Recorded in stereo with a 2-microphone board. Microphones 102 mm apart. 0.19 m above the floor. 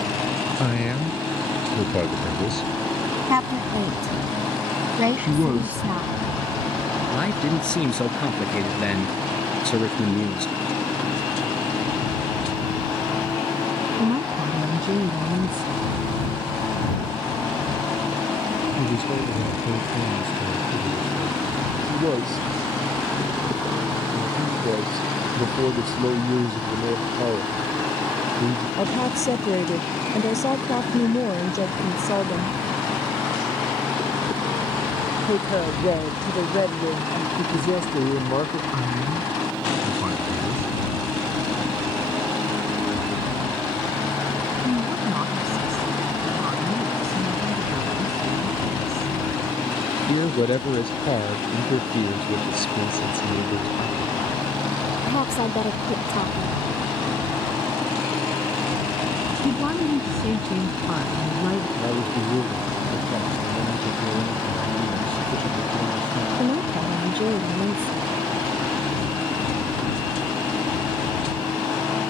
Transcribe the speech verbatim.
I am, replied the princess. Chapter eight. Great Sea Snout. Life didn't seem so complicated then, Sir Richmond mused. My problem, Jimmy Rollins. He was holding out both hands to her previous. He was. He was before the slow years of the North Tower. Our paths separated, and I saw Croft no more and Judkins saw them. Take her away to the Red Room and to possess the room, Market. I am, replied the princess. You would not necessarily. Here, whatever is hard interferes with the space its neighbors occupy. Perhaps I'd better quit talking. He wanted me to say James Park and the light. I was bewildered. The text, the moment of your own and sufficiently to understand. For my part, I enjoyed immensely.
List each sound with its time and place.
0.6 s a man speaking: 5° left (ahead or behind)
3.3 s a woman speaking: 35° right (ahead or behind)
5.2 s a man speaking: 15° right (ahead or behind)
7.1 s a man speaking: 10° left (ahead or behind)
14.0 s a woman speaking: 50° right (ahead or behind)
18.8 s a man speaking: 65° left (ahead or behind)
21.8 s a man speaking: 40° right (ahead or behind)
28.8 s a woman speaking: 30° left (ahead or behind)
35.3 s a woman speaking: 45° left (ahead or behind)
37.4 s a man speaking: 60° left (ahead or behind)
38.7 s a man speaking: 25° right (ahead or behind)
44.6 s a woman speaking: 30° right (ahead or behind)
50.1 s a man speaking: 65° left (ahead or behind)
55.0 s a woman speaking: 65° left (ahead or behind)
59.4 s a woman speaking: 5° left (ahead or behind)
61.8 s a man speaking: 15° left (ahead or behind)
66.4 s a woman speaking: 55° right (ahead or behind)